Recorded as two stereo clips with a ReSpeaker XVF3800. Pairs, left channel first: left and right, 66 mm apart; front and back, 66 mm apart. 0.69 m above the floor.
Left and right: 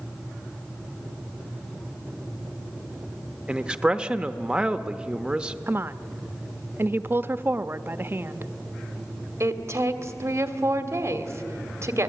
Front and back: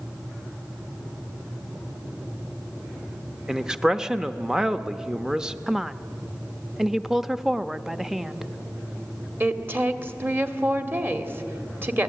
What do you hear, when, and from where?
3.5 s a man speaking: 125° right, 0.9 m
5.7 s a woman speaking: 100° right, 0.7 m
9.4 s a woman speaking: 130° right, 2.0 m